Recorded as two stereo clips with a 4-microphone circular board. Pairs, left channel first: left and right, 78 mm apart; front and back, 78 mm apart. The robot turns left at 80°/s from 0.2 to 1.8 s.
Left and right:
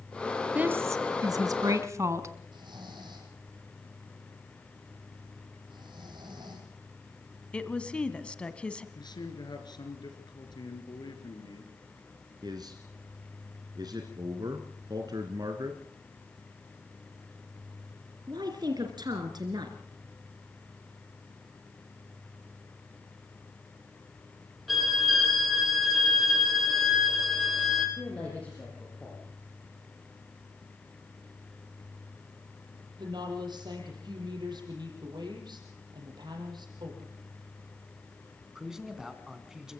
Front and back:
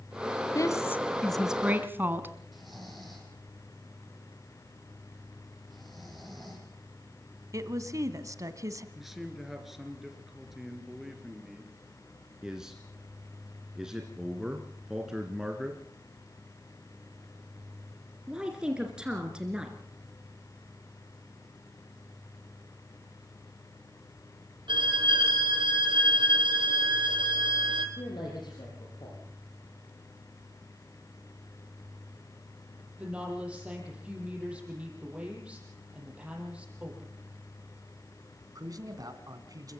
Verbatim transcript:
This is his great fault. It was he that stuck his... You seem to have some difficulty in believing me. Is, is it over? Faltered Margaret. Why think of Tom tonight? The Nautilus sank a few meters beneath the waves, and the panels opened. Cruising about on P J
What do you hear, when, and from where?
0.6 s a woman speaking: 20° right, 1.9 m; by 2.4 s 120° right, 1.9 m
2.5 s snoring: 90° right, 6.5 m
7.5 s a woman speaking: 160° left, 1.4 m
8.9 s a man speaking: 95° left, 3.5 m
12.4 s a man speaking: 95° right, 2 m
18.3 s a woman speaking: 100° right, 2.5 m
24.7 s a violin: straight behind, 4 m
28.0 s a man speaking: 20° left, 7 m
33.0 s a woman speaking: 105° right, 7.5 m
38.5 s a man speaking: 170° right, 2.5 m